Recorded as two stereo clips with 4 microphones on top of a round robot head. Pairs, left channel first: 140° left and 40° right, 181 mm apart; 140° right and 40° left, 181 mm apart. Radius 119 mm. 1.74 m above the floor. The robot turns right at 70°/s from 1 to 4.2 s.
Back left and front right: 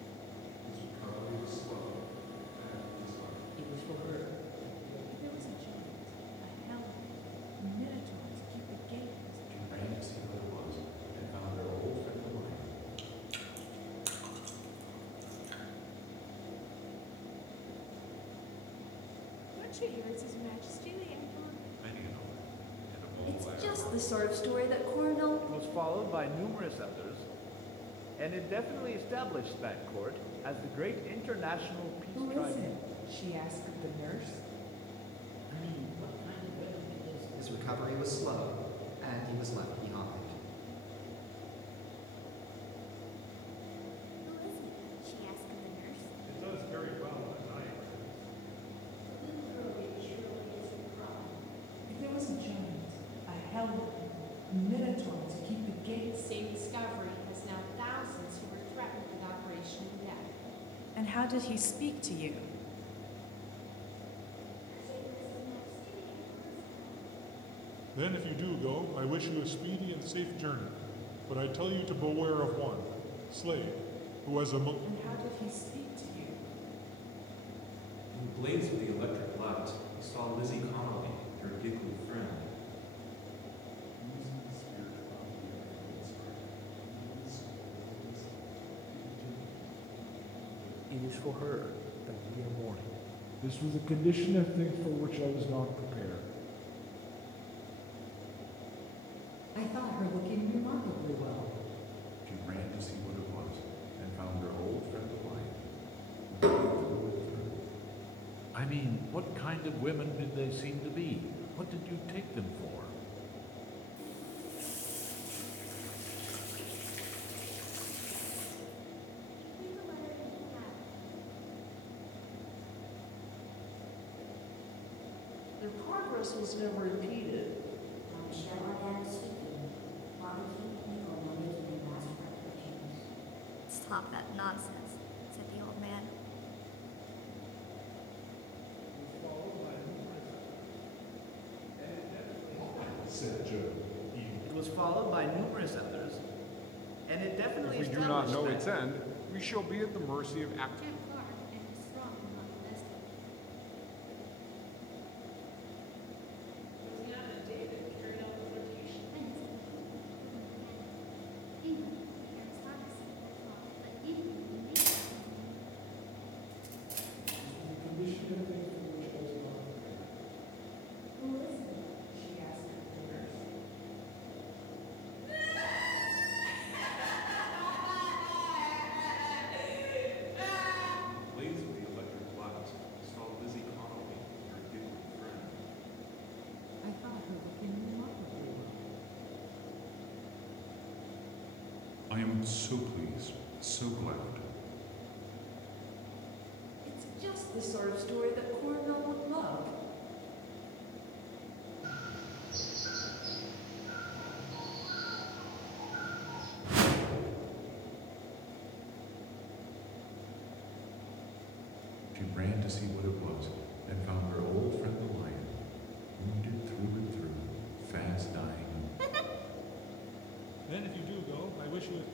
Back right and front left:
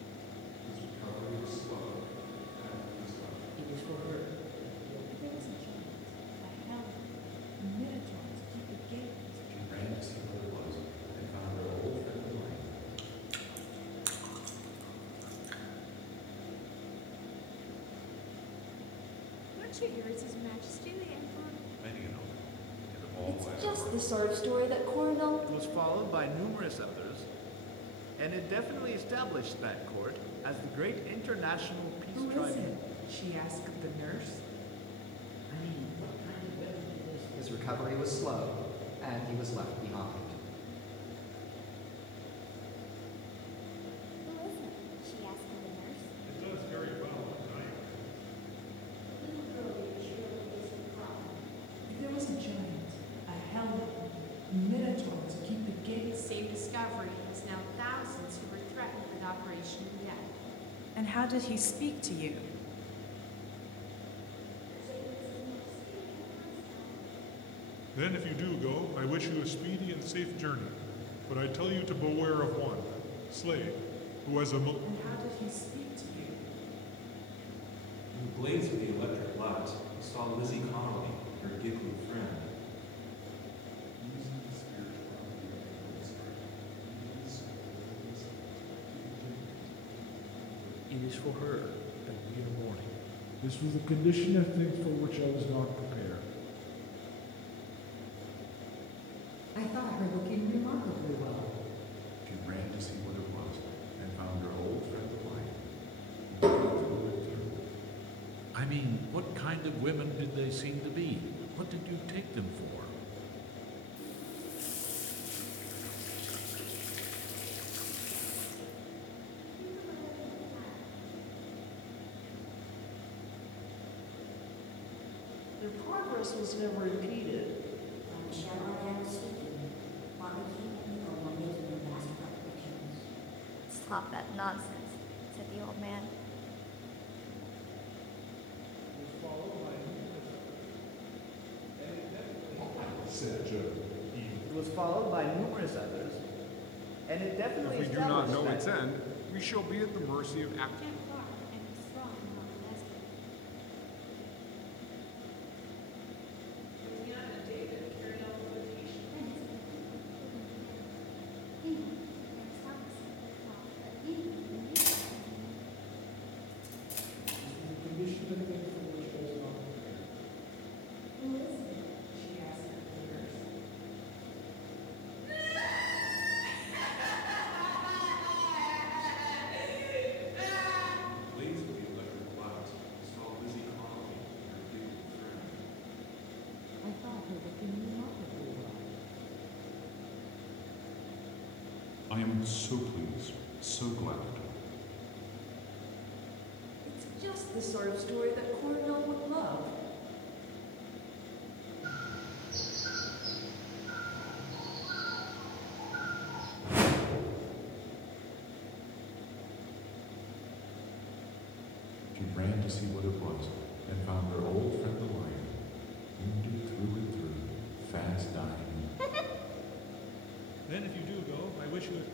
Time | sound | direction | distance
0.7 | a man speaking | straight behind | 3 m
3.6 | a man speaking | 50° left | 1.3 m
5.1 | a woman speaking | 10° right | 0.6 m
9.5 | a man speaking | 170° right | 4.5 m
13.0 | chewing | 15° left | 0.9 m
19.6 | a woman speaking | 170° right | 0.6 m
21.6 | a man speaking | 50° right | 0.9 m
23.3 | a woman speaking | 105° left | 1.1 m
25.4 | a man speaking | 40° left | 0.5 m
32.1 | a woman speaking | 25° left | 0.8 m
35.5 | a man speaking | 100° right | 1.3 m
37.4 | a man speaking | 45° right | 1.7 m
44.3 | a woman speaking | 155° left | 0.7 m
46.2 | a man speaking | 115° right | 2.5 m
49.1 | a woman speaking | 110° left | 4.5 m
51.9 | a woman speaking | 35° left | 2.5 m
56.1 | a woman speaking | 25° left | 1.3 m
61.0 | a woman speaking | 175° right | 0.6 m
64.7 | a woman speaking | 115° left | 3.5 m
68.0 | a man speaking | 105° right | 0.6 m
74.8 | a woman speaking | 15° left | 1.8 m
78.1 | a man speaking | 165° left | 3 m
84.0 | a man speaking | 85° left | 2.5 m
90.9 | a man speaking | 120° right | 0.7 m
93.4 | a man speaking | 140° right | 0.5 m
99.5 | a woman speaking | 175° right | 1.0 m
102.3 | a man speaking | 35° left | 1.7 m
106.4 | dishes clattering | 20° right | 1.1 m
108.5 | a man speaking | 55° left | 0.7 m
114.0 | a running tap | 145° right | 1.2 m
119.4 | a woman speaking | 145° right | 4 m
125.6 | a woman speaking | straight behind | 1.5 m
128.1 | a woman speaking | 130° left | 3 m
133.7 | a woman speaking | 135° left | 0.6 m
138.9 | a man speaking | 95° left | 0.9 m
142.5 | a man speaking | 90° left | 2.5 m
144.4 | a man speaking | 35° right | 0.9 m
147.6 | a man speaking | 135° right | 0.6 m
150.8 | a woman speaking | 80° right | 1.1 m
156.8 | a woman speaking | 175° right | 3.5 m
159.1 | a woman speaking | 30° right | 1.0 m
164.8 | a camera shutter | 85° right | 2.5 m
167.4 | a man speaking | 5° right | 3 m
171.2 | a woman speaking | 175° right | 3.5 m
175.2 | crying | 75° left | 2.5 m
181.1 | a man speaking | 140° right | 3 m
186.8 | a woman speaking | 25° right | 0.5 m
192.1 | a man speaking | 80° right | 1.1 m
196.8 | a woman speaking | 5° left | 1.3 m
201.8 | a bird | straight ahead | 1.8 m
206.6 | a whoosh | 35° right | 0.8 m
212.2 | a man speaking | 70° right | 1.6 m
219.0 | a giggle | 55° right | 0.7 m
220.7 | a man speaking | 170° right | 0.5 m